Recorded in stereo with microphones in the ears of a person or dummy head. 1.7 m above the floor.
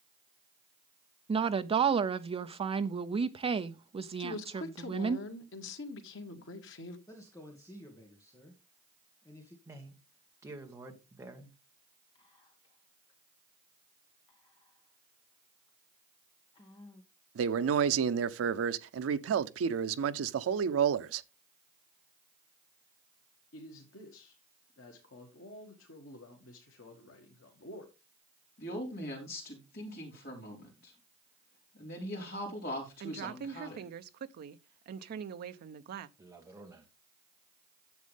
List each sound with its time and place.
1.3 s a woman speaking: 35° right (ahead or behind), 0.6 m
4.2 s a woman speaking: 75° left (ahead or behind), 1.6 m
7.1 s a man speaking: 15° left (ahead or behind), 1.9 m
9.7 s a man speaking: 20° right (ahead or behind), 1.7 m
12.2 s whispering: 25° left (ahead or behind), 1.1 m
17.4 s a man speaking: 75° right (ahead or behind), 0.8 m
23.5 s a man speaking: 80° left, 2 m
28.6 s a woman speaking: 50° left (ahead or behind), 4.5 m
33.0 s a woman speaking: 55° right (ahead or behind), 0.7 m
36.2 s a man speaking: 20° right (ahead or behind), 1.4 m